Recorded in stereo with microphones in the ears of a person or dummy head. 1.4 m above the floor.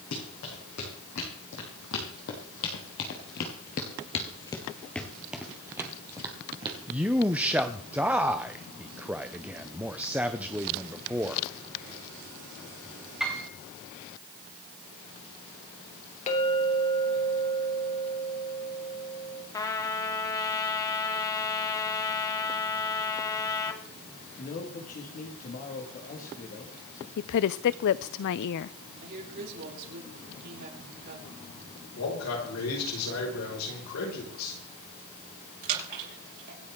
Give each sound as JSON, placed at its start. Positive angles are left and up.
{"t": 0.1, "sound": "running footsteps", "side_deg": 60, "distance_m": 6.0}
{"t": 6.9, "sound": "a man speaking", "side_deg": -5, "distance_m": 0.6}
{"t": 13.2, "sound": "a piano", "side_deg": 0, "distance_m": 3.0}
{"t": 16.3, "sound": "a clink", "side_deg": 40, "distance_m": 3.0}
{"t": 19.5, "sound": "a trumpet", "side_deg": 20, "distance_m": 1.2}
{"t": 24.4, "sound": "a man speaking", "side_deg": 40, "distance_m": 2.0}
{"t": 27.2, "sound": "a woman speaking", "side_deg": 60, "distance_m": 0.5}
{"t": 29.0, "sound": "a woman speaking", "side_deg": -65, "distance_m": 7.0}
{"t": 31.9, "sound": "a man speaking", "side_deg": 85, "distance_m": 5.5}
{"t": 35.6, "sound": "a splash", "side_deg": -55, "distance_m": 6.0}